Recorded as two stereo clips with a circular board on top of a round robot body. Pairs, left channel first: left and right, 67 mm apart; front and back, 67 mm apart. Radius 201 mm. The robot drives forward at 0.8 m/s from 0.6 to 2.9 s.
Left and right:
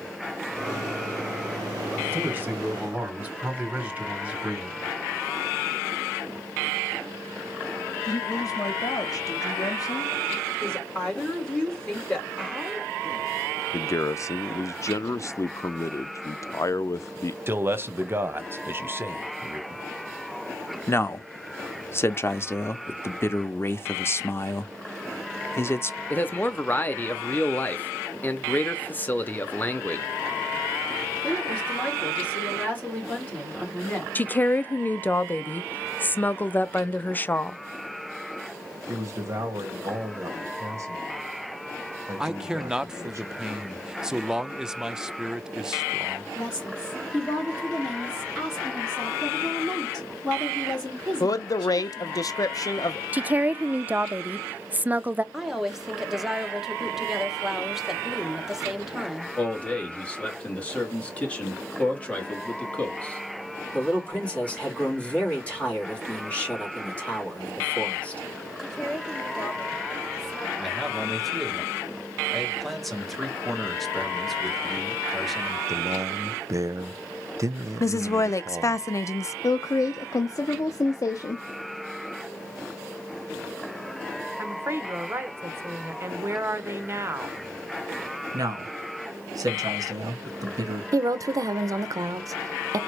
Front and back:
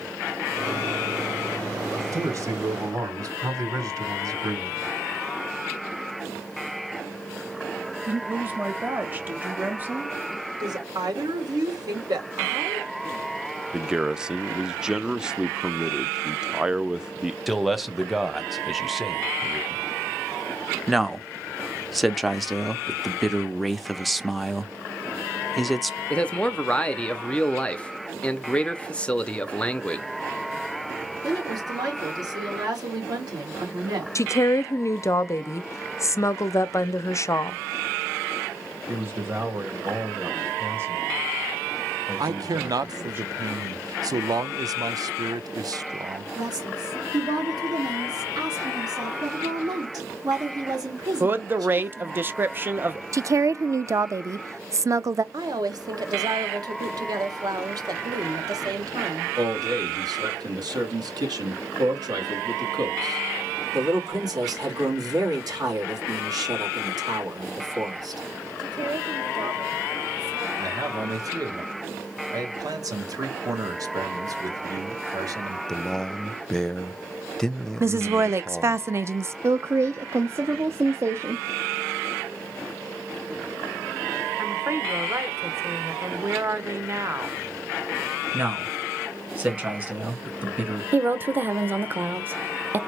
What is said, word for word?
The third single alarm is probably registered on his brain. You lose my badge, did you, Remsen? Does either of you think that I... The garrison is generously permitted to retire with the... Still less of the gods, as you say. No, said Trysdale, with the bitter wraith of a smile. Is it... It has more variety of real life, and greater facility of language. Then it was delightful to see a razzly bunting on her neck. She carried her new doll baby, smuggled up under her shawl. It was devouring all that was fascinating. I care not for the pain, so long as my spirit is strong. Restless, he wandered through the maze, asking himself what it all meant, whether he was in prison. Could the rate of description of... She carried her new doll baby, smuggled up... I always think it desirable to group together flowers that bloom at the same time. All day he slept in the servants' kitchen, or trifled with the cooks. The little princess had grown very tired of being shut up in the tower of the forest. She carried her new doll baby. I have only three of them. I had planned some three-corner experiments with you, Carson, the long, bare, dinner. Missus Roylake's fascinating will create a considerable sensation. I'm afraid you're right, said Selena. And where are they now? No, said Trysdale, with the bitter... He rode through the heavens on the clouds.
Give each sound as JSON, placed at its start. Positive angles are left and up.
{"t": 1.9, "sound": "a man speaking", "azimuth_deg": -145, "distance_m": 1.4}
{"t": 8.1, "sound": "a woman speaking", "azimuth_deg": 115, "distance_m": 1.4}
{"t": 10.6, "sound": "a woman speaking", "azimuth_deg": 165, "distance_m": 3.0}
{"t": 13.7, "sound": "a man speaking", "azimuth_deg": 105, "distance_m": 0.5}
{"t": 17.5, "sound": "a man speaking", "azimuth_deg": -95, "distance_m": 1.0}
{"t": 20.9, "sound": "a man speaking", "azimuth_deg": 90, "distance_m": 0.8}
{"t": 26.1, "sound": "a man speaking", "azimuth_deg": 55, "distance_m": 0.8}
{"t": 31.2, "sound": "a woman speaking", "azimuth_deg": 155, "distance_m": 3.0}
{"t": 34.1, "sound": "a woman speaking", "azimuth_deg": 30, "distance_m": 0.6}
{"t": 38.9, "sound": "a man speaking", "azimuth_deg": -130, "distance_m": 1.3}
{"t": 42.2, "sound": "a man speaking", "azimuth_deg": -170, "distance_m": 0.6}
{"t": 46.4, "sound": "a woman speaking", "azimuth_deg": 170, "distance_m": 2.5}
{"t": 51.2, "sound": "a man speaking", "azimuth_deg": 120, "distance_m": 0.5}
{"t": 53.1, "sound": "a woman speaking", "azimuth_deg": -155, "distance_m": 0.5}
{"t": 55.3, "sound": "a woman speaking", "azimuth_deg": -175, "distance_m": 1.0}
{"t": 59.4, "sound": "a man speaking", "azimuth_deg": 160, "distance_m": 1.7}
{"t": 63.7, "sound": "a man speaking", "azimuth_deg": 160, "distance_m": 3.0}
{"t": 68.6, "sound": "a woman speaking", "azimuth_deg": 175, "distance_m": 3.0}
{"t": 70.6, "sound": "a man speaking", "azimuth_deg": 180, "distance_m": 1.6}
{"t": 75.7, "sound": "a man speaking", "azimuth_deg": -80, "distance_m": 0.6}
{"t": 77.8, "sound": "a woman speaking", "azimuth_deg": 130, "distance_m": 0.6}
{"t": 79.4, "sound": "a woman speaking", "azimuth_deg": 130, "distance_m": 0.6}
{"t": 84.4, "sound": "a woman speaking", "azimuth_deg": -140, "distance_m": 0.9}
{"t": 88.3, "sound": "a man speaking", "azimuth_deg": -120, "distance_m": 1.7}
{"t": 90.9, "sound": "a woman speaking", "azimuth_deg": -125, "distance_m": 0.7}